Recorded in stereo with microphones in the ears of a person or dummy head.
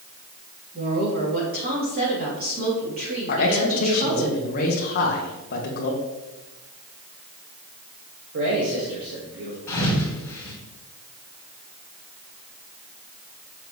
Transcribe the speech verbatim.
Moreover, what Tom said about the smoking tree... Our expectations have been raised high by the globe. Pray, sister, said the beautiful.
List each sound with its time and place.
0.7 s a woman speaking: 45° right (ahead or behind), 3.5 m
3.3 s a man speaking: 50° left (ahead or behind), 1.5 m
8.3 s a man speaking: 70° right (ahead or behind), 1.7 m
9.7 s a thud: 15° left (ahead or behind), 3 m